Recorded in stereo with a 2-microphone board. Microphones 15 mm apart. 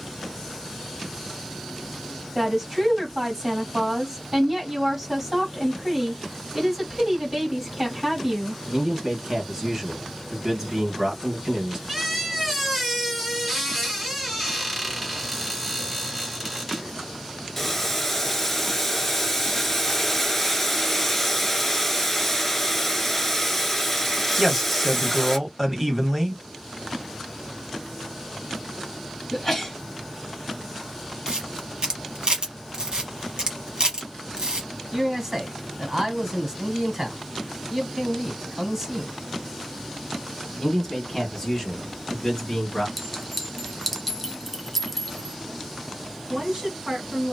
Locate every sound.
2.4 s a woman speaking: 20° right (ahead or behind), 1.9 m
8.7 s a man speaking: 25° right (ahead or behind), 1.2 m
11.9 s a squeak: 5° right (ahead or behind), 1.5 m
17.6 s boiling: 10° left (ahead or behind), 0.7 m
24.4 s a man speaking: 10° right (ahead or behind), 1.0 m
29.3 s a sneeze: 20° left (ahead or behind), 1.8 m
31.3 s a camera shutter: 60° right (ahead or behind), 1.1 m
34.9 s a man speaking: 15° right (ahead or behind), 1.9 m
40.5 s a man speaking: 25° left (ahead or behind), 1.8 m
43.0 s a clink: 5° right (ahead or behind), 1.4 m
46.3 s a woman speaking: 40° right (ahead or behind), 2.0 m